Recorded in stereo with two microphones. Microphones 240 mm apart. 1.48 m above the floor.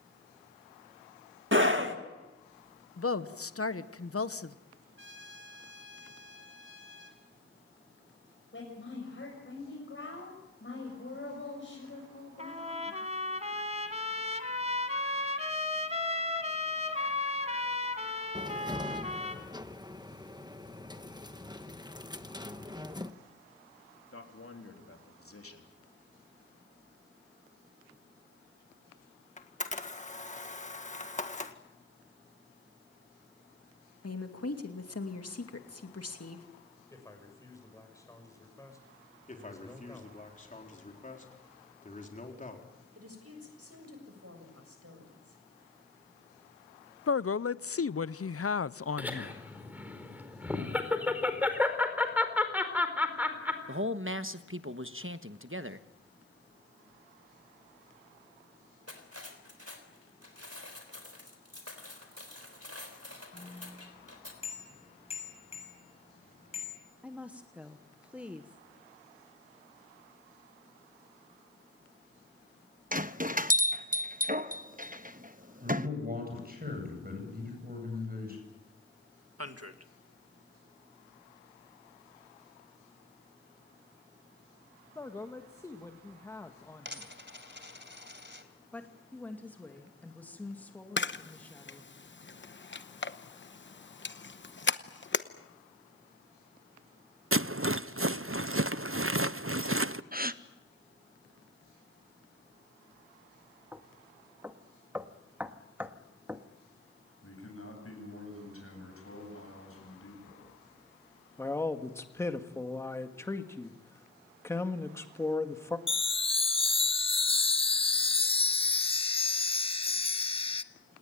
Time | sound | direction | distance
1.5 | a scream | 55° right (ahead or behind) | 2 m
3.0 | a woman speaking | 70° left (ahead or behind) | 1.1 m
5.0 | a trumpet | 55° right (ahead or behind) | 5 m
8.5 | a woman speaking | 55° left (ahead or behind) | 6.5 m
12.4 | a trumpet | 25° right (ahead or behind) | 2 m
18.4 | a cupboard door | 15° right (ahead or behind) | 1.1 m
24.1 | a man speaking | 65° left (ahead or behind) | 3.5 m
29.4 | a camera shutter | 30° left (ahead or behind) | 1.8 m
34.0 | a woman speaking | 85° left | 2.5 m
36.9 | a man speaking | 15° left (ahead or behind) | 6 m
39.3 | a man speaking | 30° left (ahead or behind) | 4 m
43.0 | a woman speaking | 80° right | 7 m
47.1 | a man speaking | 70° left (ahead or behind) | 0.6 m
49.0 | laughter | 5° right (ahead or behind) | 4.5 m
53.7 | a man speaking | 55° right (ahead or behind) | 1.2 m
58.9 | cutlery clinking | 80° right | 3.5 m
63.3 | a bicycle bell | 25° left (ahead or behind) | 7 m
67.0 | a woman speaking | 5° right (ahead or behind) | 1.1 m
72.9 | a bell | 35° right (ahead or behind) | 0.8 m
75.6 | a man speaking | 40° right (ahead or behind) | 9 m
79.4 | a man speaking | 80° right | 1.9 m
85.0 | a man speaking | 10° left (ahead or behind) | 1.5 m
86.8 | a dropped coin | 50° right (ahead or behind) | 2.5 m
88.7 | a woman speaking | 5° left (ahead or behind) | 2.5 m
91.0 | a camera shutter | 50° left (ahead or behind) | 1.0 m
97.3 | a rattle | 60° right (ahead or behind) | 0.5 m
100.1 | a gasp | 40° right (ahead or behind) | 0.8 m
103.7 | knocking | 5° right (ahead or behind) | 1.3 m
107.2 | a man speaking | 65° left (ahead or behind) | 9 m
111.4 | a man speaking | 10° left (ahead or behind) | 1.9 m
115.9 | a chime | 25° left (ahead or behind) | 0.7 m